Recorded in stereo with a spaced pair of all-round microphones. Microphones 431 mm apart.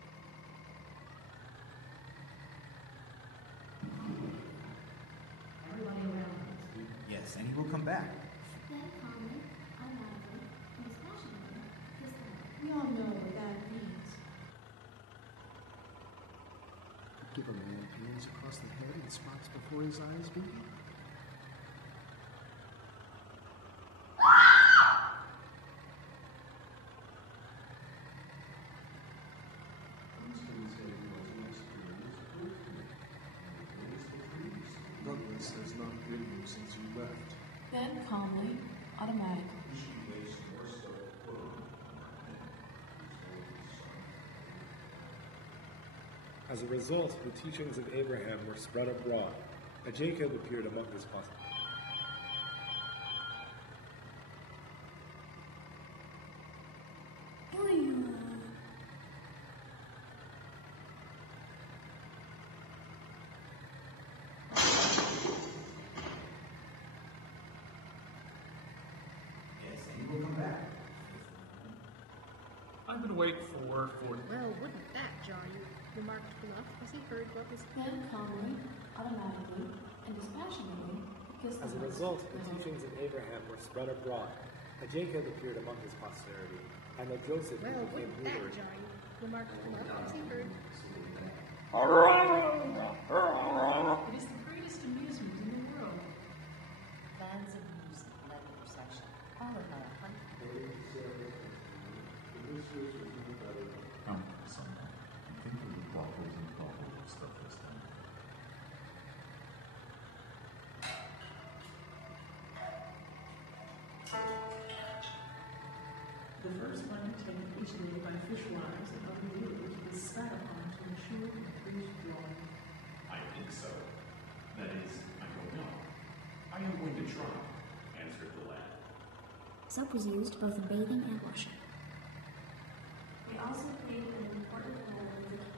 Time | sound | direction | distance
3.8 | a drawer | 45° left (ahead or behind) | 3 m
5.6 | a man speaking | 50° left (ahead or behind) | 7.5 m
7.1 | a man speaking | 75° left (ahead or behind) | 1.0 m
8.7 | a woman speaking | 35° left (ahead or behind) | 3.5 m
12.6 | a woman speaking | 40° left (ahead or behind) | 2.5 m
17.2 | a man speaking | 45° left (ahead or behind) | 0.7 m
24.2 | a scream | 30° left (ahead or behind) | 2 m
30.2 | a man speaking | 65° left (ahead or behind) | 3.5 m
35.0 | a man speaking | 10° right (ahead or behind) | 1.4 m
37.7 | a woman speaking | 55° left (ahead or behind) | 1.2 m
39.6 | a man speaking | 25° right (ahead or behind) | 7 m
46.5 | a man speaking | 25° left (ahead or behind) | 0.7 m
51.4 | a ringtone | 40° left (ahead or behind) | 7.5 m
57.5 | a child speaking | 50° left (ahead or behind) | 1.2 m
64.5 | breaking glass | 50° left (ahead or behind) | 1.6 m
69.6 | a man speaking | 85° left | 7.5 m
72.9 | a man speaking | 40° right (ahead or behind) | 0.9 m
74.3 | a woman speaking | 30° right (ahead or behind) | 0.6 m
77.8 | a woman speaking | 60° left (ahead or behind) | 2.5 m
81.6 | a man speaking | 5° right (ahead or behind) | 0.8 m
87.6 | a woman speaking | 25° right (ahead or behind) | 0.9 m
89.5 | a man speaking | 35° right (ahead or behind) | 4 m
91.7 | a dog barking | 10° left (ahead or behind) | 0.7 m
94.1 | a woman speaking | 35° left (ahead or behind) | 1.8 m
97.2 | a woman speaking | 85° right | 1.3 m
100.2 | a man speaking | 5° right (ahead or behind) | 3 m
104.1 | a man speaking | 50° right (ahead or behind) | 1.0 m
110.8 | a chime | 60° left (ahead or behind) | 5 m
114.1 | a piano | 60° left (ahead or behind) | 1.4 m
116.4 | a woman speaking | 30° left (ahead or behind) | 3 m
123.1 | a man speaking | centre (ahead or behind) | 7 m
129.7 | a woman speaking | 40° right (ahead or behind) | 0.7 m
133.3 | a woman speaking | 40° right (ahead or behind) | 3 m